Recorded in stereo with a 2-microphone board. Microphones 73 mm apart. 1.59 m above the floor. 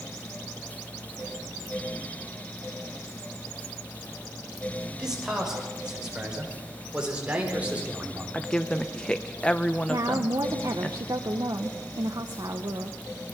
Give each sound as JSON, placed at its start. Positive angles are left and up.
{"t": 5.0, "sound": "a man speaking", "side_deg": -10, "distance_m": 6.0}
{"t": 8.3, "sound": "a woman speaking", "side_deg": 15, "distance_m": 1.0}
{"t": 9.9, "sound": "a woman speaking", "side_deg": -70, "distance_m": 1.1}